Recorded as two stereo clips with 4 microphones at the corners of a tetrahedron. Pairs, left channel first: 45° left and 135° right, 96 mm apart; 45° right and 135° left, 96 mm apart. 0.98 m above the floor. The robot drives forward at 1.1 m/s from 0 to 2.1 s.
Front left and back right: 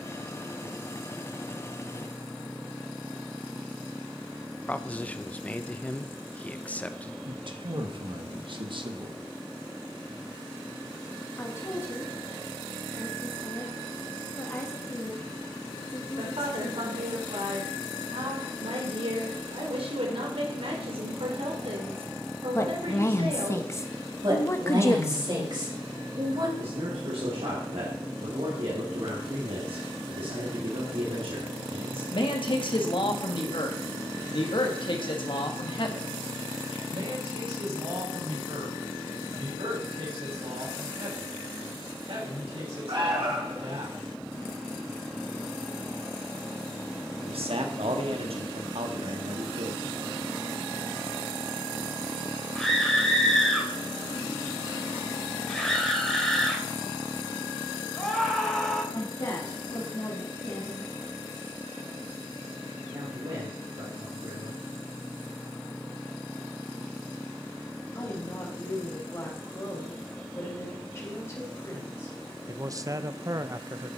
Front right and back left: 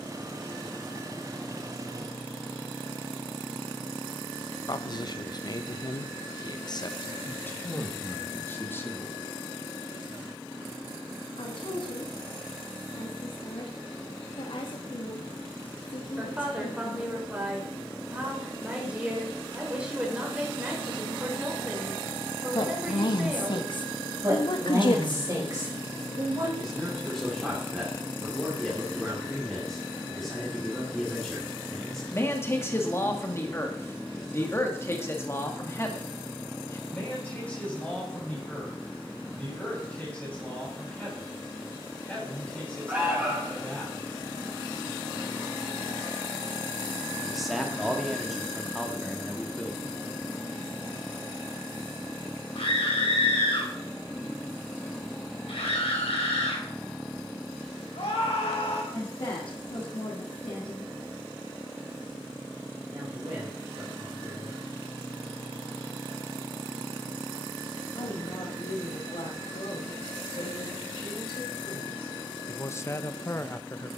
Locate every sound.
4.7 s a man speaking: 25° right, 0.7 m
7.2 s a man speaking: 110° right, 1.5 m
11.4 s a woman speaking: 15° right, 1.8 m
16.2 s a woman speaking: 150° right, 4 m
22.6 s a woman speaking: 15° right, 1.1 m
24.2 s a woman speaking: 170° right, 5 m
26.6 s a man speaking: 130° right, 3 m
32.1 s a man speaking: 15° left, 1.9 m
36.9 s a man speaking: 120° right, 6.5 m
42.9 s an alarm: 155° right, 3.5 m
47.2 s a man speaking: 135° right, 1.5 m
52.5 s a scream: 40° right, 4.5 m
58.9 s a woman speaking: 5° right, 2.5 m
62.9 s a man speaking: 170° right, 3 m
68.0 s a woman speaking: 20° right, 4 m
72.5 s a man speaking: 95° right, 0.6 m